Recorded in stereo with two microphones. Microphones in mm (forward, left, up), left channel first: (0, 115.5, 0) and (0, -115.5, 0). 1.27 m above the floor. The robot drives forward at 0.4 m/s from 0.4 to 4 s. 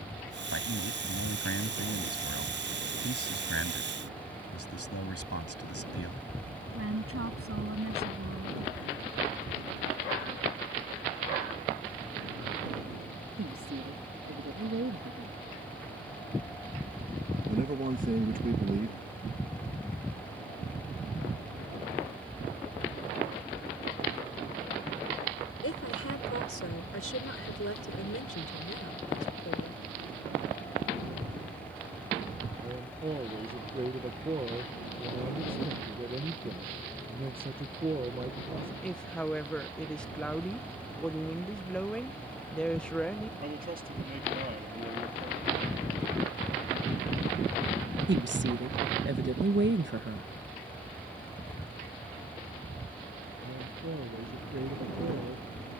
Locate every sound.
0.5 s a man speaking: 75° left (ahead or behind); by 6.2 s 85° left
6.7 s a woman speaking: 75° right (ahead or behind)
13.4 s a woman speaking: 75° right (ahead or behind)
17.5 s a man speaking: 35° right (ahead or behind)
25.6 s a woman speaking: 75° left (ahead or behind)
32.6 s a man speaking: 25° right (ahead or behind)
38.8 s a woman speaking: 5° left (ahead or behind)
43.4 s a man speaking: 40° right (ahead or behind)
48.1 s a woman speaking: 55° right (ahead or behind)
53.4 s a man speaking: 60° right (ahead or behind)